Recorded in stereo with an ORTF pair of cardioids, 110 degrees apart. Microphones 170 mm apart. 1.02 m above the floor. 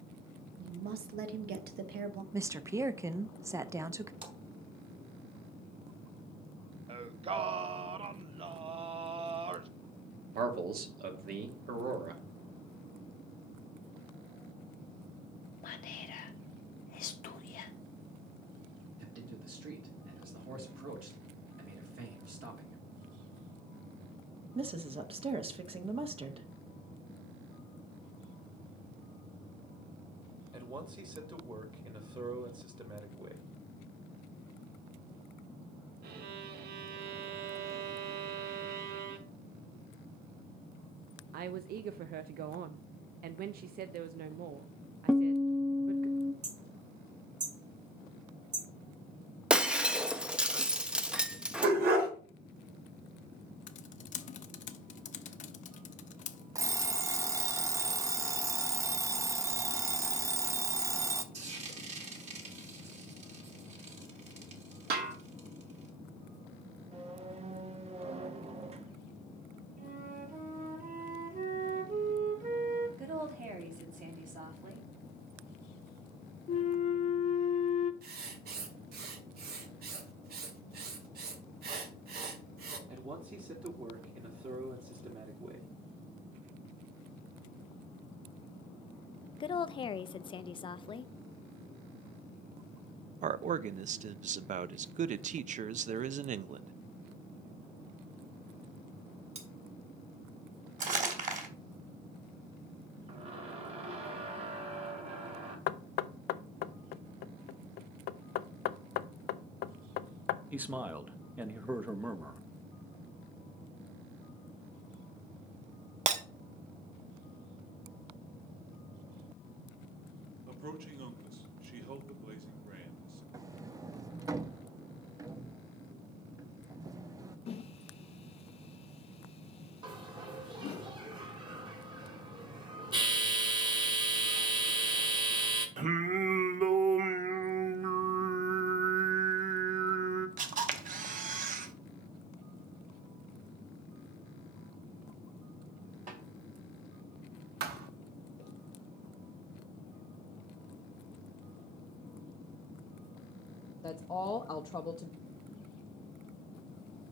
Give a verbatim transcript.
You must let him get to the parable. Mister Peterkin sat down to... Oh God of Lord! Marvels of the Aurora. Manera estudia. Stepped into the street, and as the horse approached, I made a feint of stopping him. Missus is upstairs fixing the mustard. At once he set to work in a thorough and systematic way. I was eager for her to go on, and when she said there was no more, I said, he set to work in a thorough and systematic way. Good old Harry, said Sandy softly. Our organist is about as good a teacher as there is in England. He smiled, and he heard her murmur. Approaching Uncas, she held the blazing brands. That's all I'll trouble to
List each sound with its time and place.
0.6 s a woman speaking: 65° right, 1.4 m
2.3 s a woman speaking: 15° right, 0.7 m
4.2 s a splash: 30° right, 2 m
6.9 s singing: 35° right, 0.7 m
10.3 s a man speaking: 60° right, 1.9 m
15.6 s whispering: 55° left, 1.1 m
19.0 s a man speaking: 60° right, 2.5 m
24.6 s a woman speaking: 35° right, 1.1 m
30.5 s a man speaking: 25° right, 2 m
36.0 s a violin: 70° right, 1.0 m
41.3 s a woman speaking: 60° right, 0.6 m
45.1 s a guitar: 5° right, 1.1 m
46.4 s hammering: 45° right, 2 m
49.5 s breaking glass: 5° right, 0.9 m
51.6 s a dog barking: 65° right, 3 m
53.7 s typing on a keyboard: 50° left, 0.9 m
56.5 s an alarm clock: 20° right, 1.0 m
61.3 s frying: 40° right, 2.5 m
64.9 s a snare drum: 65° right, 2.5 m
66.9 s a squeak: 35° right, 0.9 m
69.8 s a flute: 50° right, 2.5 m
73.0 s a woman speaking: 50° right, 3 m
76.5 s a flute: 40° left, 1.0 m
78.0 s writing: 60° right, 2 m
82.9 s a man speaking: 35° right, 2 m
89.4 s a woman speaking: 30° left, 0.6 m
93.2 s a man speaking: 45° right, 0.6 m
99.3 s cutlery clinking: 35° right, 2.5 m
100.8 s crumpling: 45° right, 3 m
103.1 s a squeak: 35° right, 2.0 m
105.7 s knocking: 70° left, 0.6 m
110.5 s a man speaking: 10° right, 0.9 m
116.1 s breaking glass: 45° right, 1.3 m
120.5 s a man speaking: 60° right, 1.8 m
123.3 s a sliding door: 20° right, 0.6 m
127.5 s a whoosh: 35° left, 0.6 m
129.8 s a bell: 25° right, 1.8 m
135.8 s singing: 45° right, 1.3 m
140.4 s a camera shutter: 50° right, 1.3 m
146.1 s a snare drum: 50° right, 2 m
147.6 s a thud: 70° right, 0.9 m
153.8 s a woman speaking: 20° left, 0.8 m